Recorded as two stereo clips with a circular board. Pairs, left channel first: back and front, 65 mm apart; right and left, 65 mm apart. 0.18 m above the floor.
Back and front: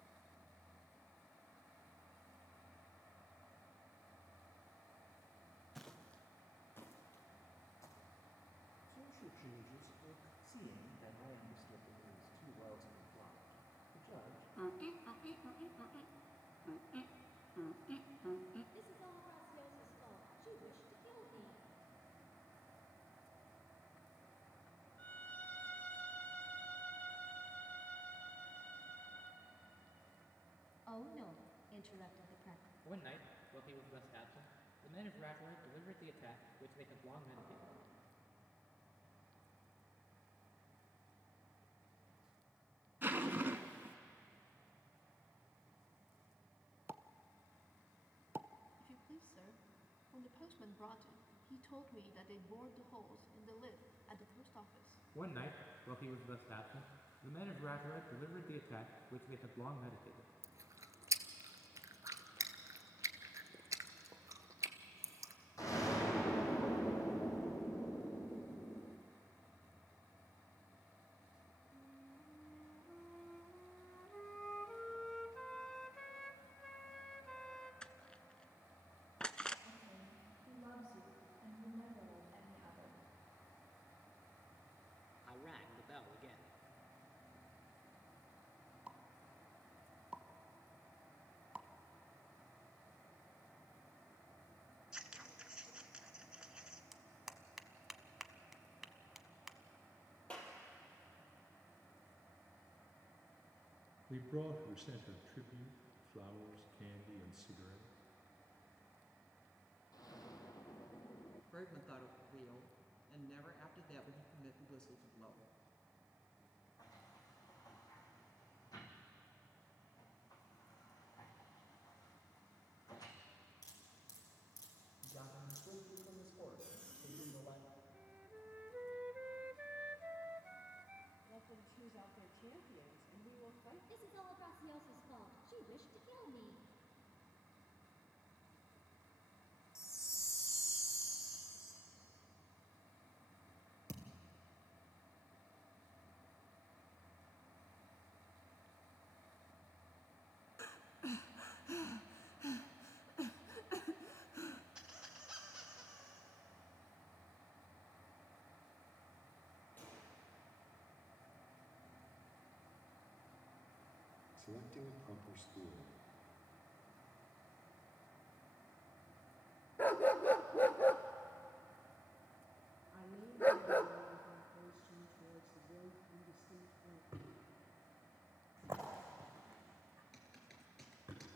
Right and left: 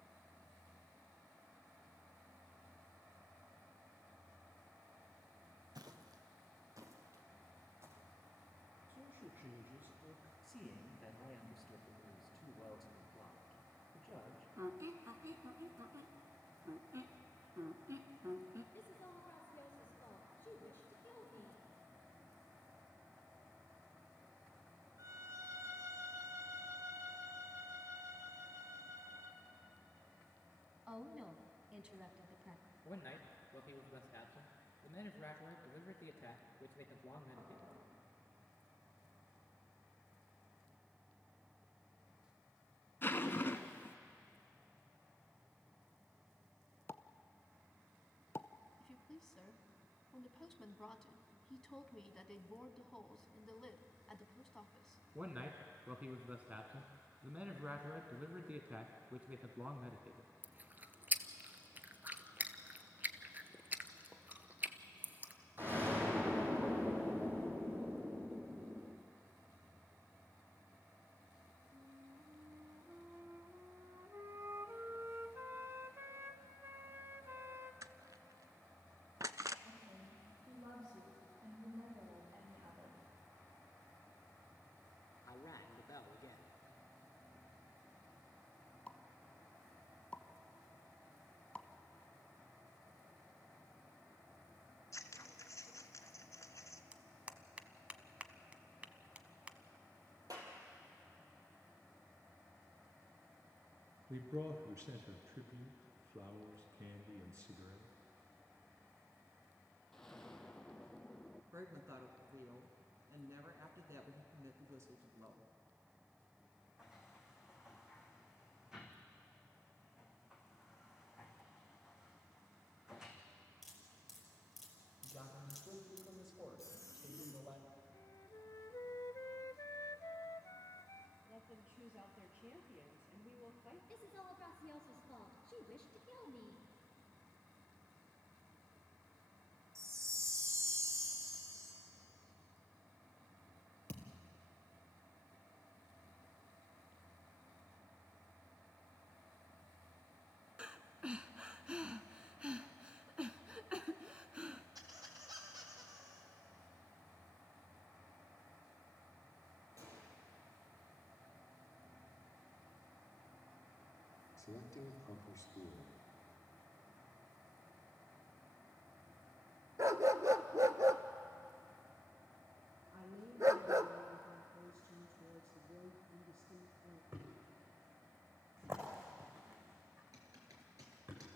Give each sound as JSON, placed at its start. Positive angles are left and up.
{"t": 5.8, "sound": "footsteps", "azimuth_deg": 95, "distance_m": 1.6}
{"t": 8.9, "sound": "a man speaking", "azimuth_deg": 145, "distance_m": 2.5}
{"t": 10.4, "sound": "a man speaking", "azimuth_deg": 180, "distance_m": 4.0}
{"t": 14.6, "sound": "a squeak", "azimuth_deg": 115, "distance_m": 1.3}
{"t": 18.7, "sound": "a woman speaking", "azimuth_deg": -145, "distance_m": 4.0}
{"t": 25.0, "sound": "a violin", "azimuth_deg": 120, "distance_m": 1.5}
{"t": 30.9, "sound": "a woman speaking", "azimuth_deg": 135, "distance_m": 1.3}
{"t": 32.9, "sound": "a man speaking", "azimuth_deg": -140, "distance_m": 3.0}
{"t": 37.3, "sound": "boiling", "azimuth_deg": 65, "distance_m": 5.0}
{"t": 43.0, "sound": "a zipper", "azimuth_deg": -45, "distance_m": 1.2}
{"t": 46.9, "sound": "a pop", "azimuth_deg": -50, "distance_m": 0.5}
{"t": 48.8, "sound": "a woman speaking", "azimuth_deg": -160, "distance_m": 1.3}
{"t": 55.1, "sound": "a man speaking", "azimuth_deg": 145, "distance_m": 1.4}
{"t": 60.4, "sound": "chewing", "azimuth_deg": 30, "distance_m": 0.9}
{"t": 65.6, "sound": "an explosion", "azimuth_deg": 150, "distance_m": 3.5}
{"t": 71.7, "sound": "a flute", "azimuth_deg": 105, "distance_m": 0.9}
{"t": 77.8, "sound": "crushing", "azimuth_deg": 105, "distance_m": 0.6}
{"t": 79.7, "sound": "a woman speaking", "azimuth_deg": 60, "distance_m": 7.5}
{"t": 85.2, "sound": "a man speaking", "azimuth_deg": -100, "distance_m": 2.0}
{"t": 88.9, "sound": "a pop", "azimuth_deg": -45, "distance_m": 1.2}
{"t": 94.9, "sound": "scissors", "azimuth_deg": -75, "distance_m": 1.2}
{"t": 96.9, "sound": "a clap", "azimuth_deg": 80, "distance_m": 0.8}
{"t": 100.3, "sound": "a clap", "azimuth_deg": 110, "distance_m": 3.5}
{"t": 104.1, "sound": "a man speaking", "azimuth_deg": 80, "distance_m": 2.0}
{"t": 109.9, "sound": "an explosion", "azimuth_deg": -170, "distance_m": 1.4}
{"t": 111.5, "sound": "a woman speaking", "azimuth_deg": 105, "distance_m": 2.0}
{"t": 116.8, "sound": "a sliding door", "azimuth_deg": 170, "distance_m": 3.5}
{"t": 123.6, "sound": "dripping", "azimuth_deg": 180, "distance_m": 5.5}
{"t": 125.0, "sound": "a man speaking", "azimuth_deg": 175, "distance_m": 6.0}
{"t": 126.6, "sound": "a zipper", "azimuth_deg": -110, "distance_m": 2.0}
{"t": 127.9, "sound": "a flute", "azimuth_deg": -70, "distance_m": 0.6}
{"t": 131.2, "sound": "a woman speaking", "azimuth_deg": 160, "distance_m": 4.5}
{"t": 133.9, "sound": "a woman speaking", "azimuth_deg": -165, "distance_m": 4.0}
{"t": 139.8, "sound": "a chime", "azimuth_deg": 135, "distance_m": 4.0}
{"t": 143.9, "sound": "a thud", "azimuth_deg": -145, "distance_m": 2.0}
{"t": 150.6, "sound": "breathing", "azimuth_deg": 160, "distance_m": 0.8}
{"t": 154.8, "sound": "a squeak", "azimuth_deg": 75, "distance_m": 4.5}
{"t": 159.8, "sound": "a gunshot", "azimuth_deg": 120, "distance_m": 4.0}
{"t": 164.4, "sound": "a man speaking", "azimuth_deg": -125, "distance_m": 3.5}
{"t": 169.8, "sound": "a dog barking", "azimuth_deg": 120, "distance_m": 0.8}
{"t": 172.9, "sound": "a woman speaking", "azimuth_deg": 65, "distance_m": 2.0}
{"t": 177.1, "sound": "a thud", "azimuth_deg": 45, "distance_m": 5.5}
{"t": 180.1, "sound": "typing on a keyboard", "azimuth_deg": 95, "distance_m": 4.0}